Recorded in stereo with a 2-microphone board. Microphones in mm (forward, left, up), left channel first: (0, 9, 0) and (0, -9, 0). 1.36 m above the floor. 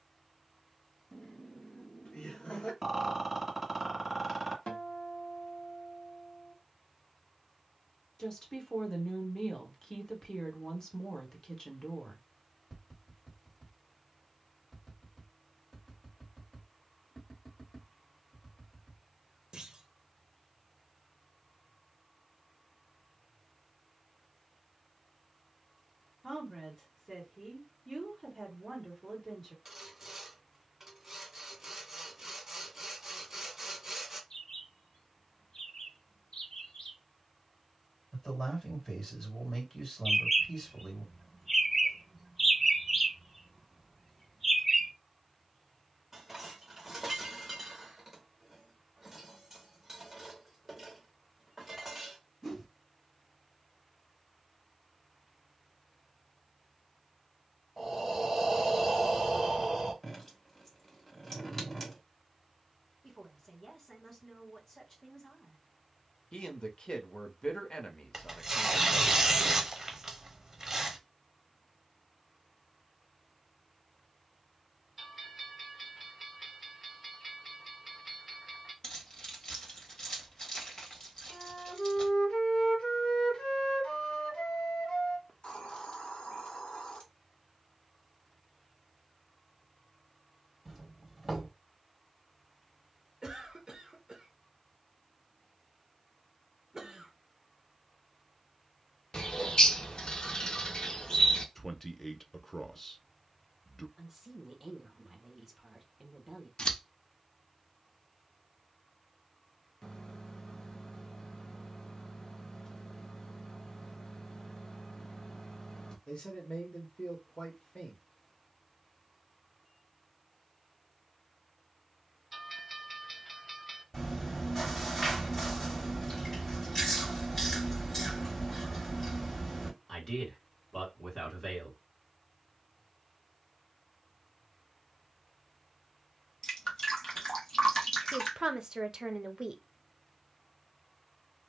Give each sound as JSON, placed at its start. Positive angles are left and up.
{"t": 1.1, "sound": "laughter", "side_deg": 50, "distance_m": 0.8}
{"t": 2.8, "sound": "a rattle", "side_deg": -10, "distance_m": 1.5}
{"t": 4.7, "sound": "a guitar", "side_deg": 70, "distance_m": 0.9}
{"t": 8.2, "sound": "a woman speaking", "side_deg": 30, "distance_m": 1.2}
{"t": 12.7, "sound": "tapping", "side_deg": 20, "distance_m": 1.3}
{"t": 19.5, "sound": "a clunk", "side_deg": -55, "distance_m": 0.6}
{"t": 26.2, "sound": "a woman speaking", "side_deg": 20, "distance_m": 1.6}
{"t": 29.6, "sound": "sawing", "side_deg": -25, "distance_m": 1.4}
{"t": 34.3, "sound": "a bird", "side_deg": 45, "distance_m": 0.7}
{"t": 38.1, "sound": "a man speaking", "side_deg": 20, "distance_m": 1.8}
{"t": 40.0, "sound": "a bird", "side_deg": 5, "distance_m": 0.9}
{"t": 46.1, "sound": "dishes clattering", "side_deg": -10, "distance_m": 1.3}
{"t": 52.4, "sound": "a whoosh", "side_deg": 15, "distance_m": 2.0}
{"t": 57.8, "sound": "breathing", "side_deg": -10, "distance_m": 1.4}
{"t": 60.0, "sound": "dripping", "side_deg": 15, "distance_m": 1.8}
{"t": 63.0, "sound": "a woman speaking", "side_deg": 25, "distance_m": 1.8}
{"t": 66.3, "sound": "a man speaking", "side_deg": 65, "distance_m": 0.8}
{"t": 68.1, "sound": "tearing paper", "side_deg": -20, "distance_m": 0.8}
{"t": 75.0, "sound": "a bell", "side_deg": -10, "distance_m": 1.1}
{"t": 78.8, "sound": "keys jangling", "side_deg": 35, "distance_m": 1.4}
{"t": 81.3, "sound": "a flute", "side_deg": 65, "distance_m": 1.2}
{"t": 85.3, "sound": "a hiss", "side_deg": 85, "distance_m": 0.9}
{"t": 90.7, "sound": "a doorbell", "side_deg": -10, "distance_m": 1.8}
{"t": 93.2, "sound": "a cough", "side_deg": -30, "distance_m": 0.7}
{"t": 99.1, "sound": "a bird", "side_deg": 60, "distance_m": 0.6}
{"t": 101.5, "sound": "a man speaking", "side_deg": 20, "distance_m": 0.6}
{"t": 104.0, "sound": "a woman speaking", "side_deg": -10, "distance_m": 1.1}
{"t": 106.6, "sound": "scissors", "side_deg": 65, "distance_m": 0.6}
{"t": 109.8, "sound": "a microwave", "side_deg": 35, "distance_m": 0.7}
{"t": 116.1, "sound": "a man speaking", "side_deg": 80, "distance_m": 1.0}
{"t": 122.3, "sound": "a bell", "side_deg": -5, "distance_m": 0.6}
{"t": 123.9, "sound": "chewing", "side_deg": 20, "distance_m": 1.9}
{"t": 129.9, "sound": "a man speaking", "side_deg": 30, "distance_m": 1.7}
{"t": 136.4, "sound": "dripping", "side_deg": 40, "distance_m": 0.9}
{"t": 138.1, "sound": "a woman speaking", "side_deg": -45, "distance_m": 0.6}